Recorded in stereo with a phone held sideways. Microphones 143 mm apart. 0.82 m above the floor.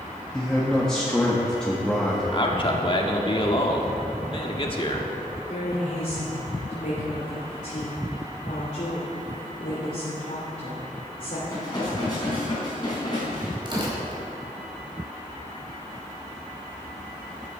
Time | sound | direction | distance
0.3 | a man speaking | 5° left (ahead or behind) | 1.4 m
2.3 | a man speaking | 35° left (ahead or behind) | 1.5 m
5.5 | a woman speaking | 70° left (ahead or behind) | 3 m
11.5 | dishes clattering | 30° left (ahead or behind) | 5 m
13.7 | tearing paper | 35° right (ahead or behind) | 4 m